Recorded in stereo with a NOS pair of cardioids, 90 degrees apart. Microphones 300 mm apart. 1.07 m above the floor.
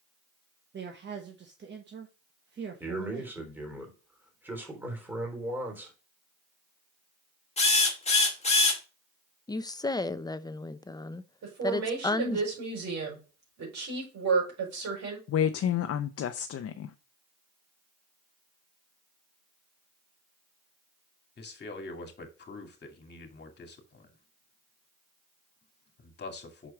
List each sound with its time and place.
0.7 s a man speaking: 35° right, 1.2 m
2.8 s a man speaking: 5° right, 3 m
7.6 s a drill: 20° left, 2 m
9.5 s a woman speaking: 15° left, 0.6 m
11.4 s a woman speaking: 60° right, 5 m
15.3 s a woman speaking: 50° left, 0.6 m
21.4 s a man speaking: 35° left, 2.5 m